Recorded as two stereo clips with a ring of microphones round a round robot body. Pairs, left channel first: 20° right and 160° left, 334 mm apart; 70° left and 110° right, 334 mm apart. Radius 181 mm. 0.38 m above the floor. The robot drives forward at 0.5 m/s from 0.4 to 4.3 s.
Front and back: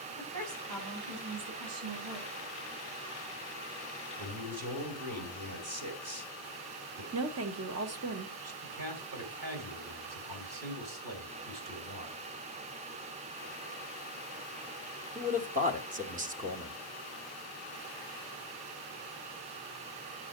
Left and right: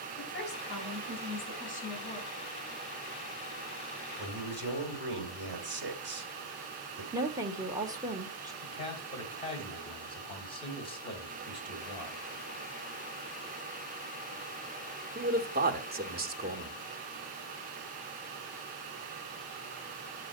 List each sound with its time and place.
0.2 s a woman speaking: 125° left, 4 m; by 2.3 s 135° left, 4.5 m
4.2 s a man speaking: 165° right, 3 m
7.1 s a woman speaking: 170° left, 1.2 m
8.6 s a man speaking: 140° left, 3 m
15.2 s a man speaking: 150° right, 1.3 m